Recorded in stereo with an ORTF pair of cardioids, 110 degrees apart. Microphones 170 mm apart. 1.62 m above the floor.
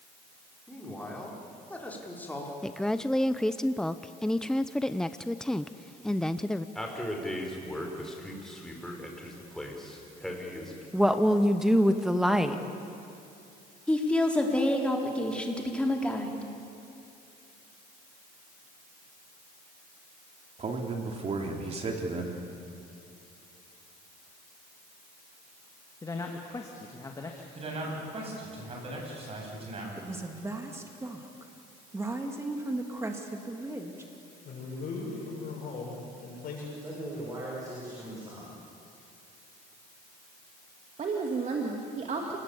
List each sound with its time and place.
0.7 s a man speaking: 5° left, 5.5 m; by 2.5 s 10° left, 5 m
2.6 s a woman speaking: 5° left, 0.7 m
6.8 s a man speaking: straight ahead, 6 m
10.9 s a woman speaking: 5° right, 1.9 m
13.9 s a woman speaking: 5° left, 4 m
20.6 s a man speaking: 40° right, 3.5 m
26.0 s a man speaking: 20° left, 2.5 m
27.6 s a man speaking: 35° right, 9 m
30.0 s a woman speaking: 15° right, 3 m
34.5 s a man speaking: 55° left, 7.5 m
36.8 s a man speaking: 20° right, 7 m
41.0 s a woman speaking: 45° right, 2.5 m